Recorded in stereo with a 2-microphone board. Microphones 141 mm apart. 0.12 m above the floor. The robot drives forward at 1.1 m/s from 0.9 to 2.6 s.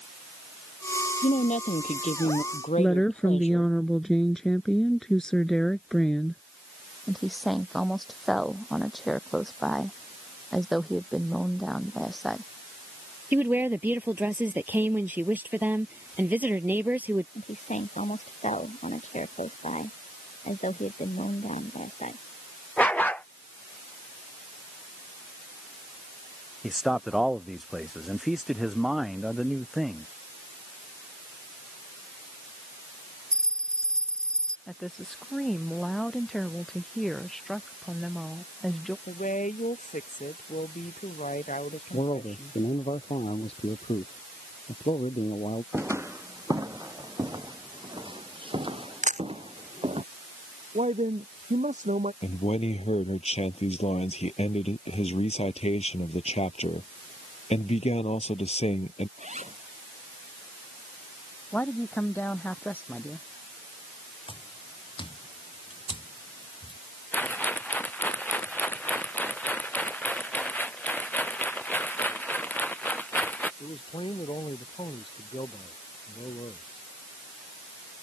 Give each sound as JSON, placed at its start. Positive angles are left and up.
{"t": 1.2, "sound": "a woman speaking", "side_deg": 65}
{"t": 2.8, "sound": "a woman speaking", "side_deg": 5}
{"t": 7.1, "sound": "a woman speaking", "side_deg": 0}
{"t": 13.3, "sound": "a woman speaking", "side_deg": -15}
{"t": 17.4, "sound": "a woman speaking", "side_deg": 65}
{"t": 22.8, "sound": "a dog barking", "side_deg": 10}
{"t": 26.6, "sound": "a man speaking", "side_deg": -5}
{"t": 33.3, "sound": "a bell", "side_deg": 5}
{"t": 34.7, "sound": "a woman speaking", "side_deg": 5}
{"t": 39.1, "sound": "a woman speaking", "side_deg": 70}
{"t": 41.9, "sound": "a man speaking", "side_deg": 50}
{"t": 45.7, "sound": "footsteps", "side_deg": -15}
{"t": 49.0, "sound": "a camera shutter", "side_deg": -65}
{"t": 50.8, "sound": "a man speaking", "side_deg": -65}
{"t": 52.2, "sound": "a man speaking", "side_deg": 55}
{"t": 59.2, "sound": "a zipper", "side_deg": -60}
{"t": 61.5, "sound": "a man speaking", "side_deg": 15}
{"t": 64.3, "sound": "footsteps", "side_deg": 40}
{"t": 67.1, "sound": "a rattle", "side_deg": 15}
{"t": 73.6, "sound": "a man speaking", "side_deg": 40}